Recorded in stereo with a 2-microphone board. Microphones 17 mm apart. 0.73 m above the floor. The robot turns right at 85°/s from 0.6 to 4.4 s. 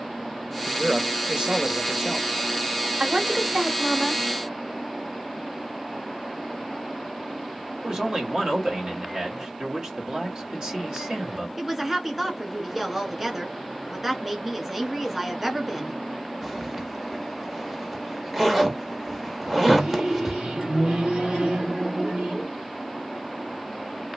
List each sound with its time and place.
0.7 s a man speaking: 155° right, 0.5 m; by 2.3 s 15° right, 0.5 m
3.0 s a woman speaking: 65° right, 0.7 m; by 4.2 s 35° left, 0.7 m
7.8 s a man speaking: 45° right (ahead or behind), 1.5 m
11.6 s a woman speaking: 10° right (ahead or behind), 1.2 m
16.4 s a zipper: 15° right (ahead or behind), 1.0 m
19.7 s a microwave: 65° right (ahead or behind), 1.3 m